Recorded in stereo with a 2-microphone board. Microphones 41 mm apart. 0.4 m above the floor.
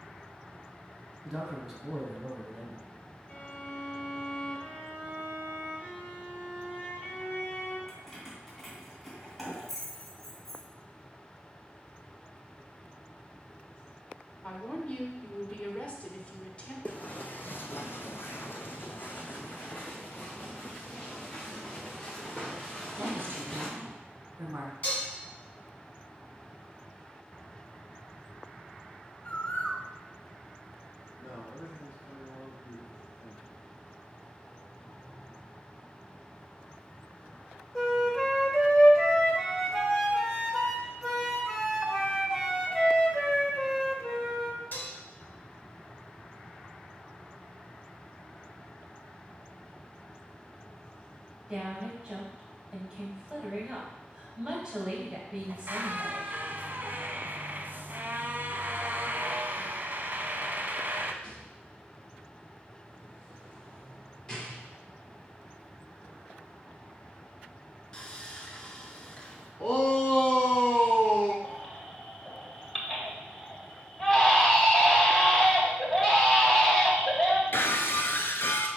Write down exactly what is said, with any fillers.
The doctor was bored and over the end. I warn you, you will be arrested if you attempt it. Remark. No, everything's coming along beautiful. Down it jumped and came fluttering up, much elated at being seen. Oh!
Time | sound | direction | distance
1.2 | a man speaking | 5° right (ahead or behind) | 2.5 m
3.3 | a violin | 50° left (ahead or behind) | 2 m
7.9 | keys jangling | 5° left (ahead or behind) | 2.5 m
14.4 | a woman speaking | 30° left (ahead or behind) | 1.2 m
16.9 | footsteps | 35° left (ahead or behind) | 1.1 m
23.0 | a woman speaking | 60° right (ahead or behind) | 2.0 m
24.8 | dishes clattering | 30° left (ahead or behind) | 2 m
29.2 | a bird | 25° left (ahead or behind) | 0.6 m
31.2 | a man speaking | 40° left (ahead or behind) | 3 m
37.8 | a flute | 5° left (ahead or behind) | 1.2 m
44.7 | dishes clattering | 50° left (ahead or behind) | 1.0 m
51.5 | a woman speaking | 10° right (ahead or behind) | 2 m
55.4 | a squeak | 50° right (ahead or behind) | 0.6 m
61.2 | a rattle | 20° left (ahead or behind) | 3 m
67.9 | sawing | 25° left (ahead or behind) | 1.1 m
69.6 | a shout | 30° left (ahead or behind) | 3 m
71.4 | a baby crying | 10° left (ahead or behind) | 1.4 m
77.5 | breaking glass | 65° left (ahead or behind) | 0.6 m